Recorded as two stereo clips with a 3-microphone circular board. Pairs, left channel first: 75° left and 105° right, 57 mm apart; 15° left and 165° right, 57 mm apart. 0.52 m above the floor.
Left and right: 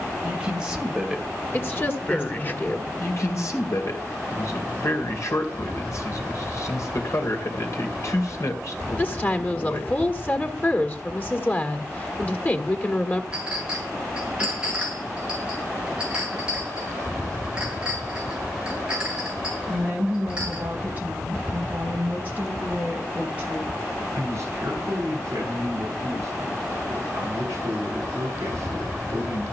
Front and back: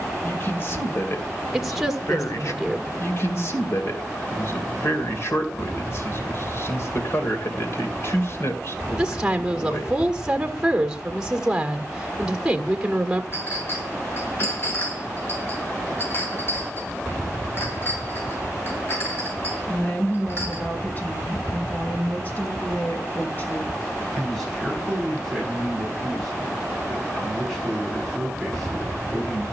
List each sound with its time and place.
0.2 s a man speaking: 35° right, 3 m; by 2.5 s 25° left, 1.6 m
1.5 s a woman speaking: 110° left, 1.7 m
3.0 s a man speaking: 50° left, 2.5 m
9.0 s a woman speaking: 120° left, 1.6 m
13.3 s a clink: 30° right, 5 m
19.7 s a woman speaking: 40° right, 4.5 m
24.1 s a man speaking: 70° right, 4.5 m